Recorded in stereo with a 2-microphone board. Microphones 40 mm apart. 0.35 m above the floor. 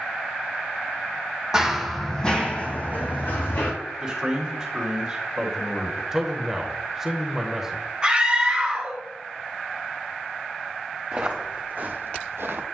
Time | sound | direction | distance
1.5 | running footsteps | 15° right (ahead or behind) | 0.9 m
4.0 | a man speaking | 15° right (ahead or behind) | 1.5 m
6.1 | a man speaking | 15° right (ahead or behind) | 0.9 m
8.0 | a scream | 20° right (ahead or behind) | 3 m
11.1 | footsteps | 30° right (ahead or behind) | 1.7 m